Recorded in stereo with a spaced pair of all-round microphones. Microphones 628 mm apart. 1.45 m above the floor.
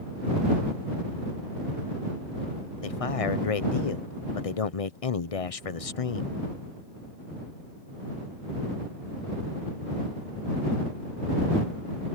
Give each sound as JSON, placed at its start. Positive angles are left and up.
{"t": 2.8, "sound": "a man speaking", "side_deg": 60}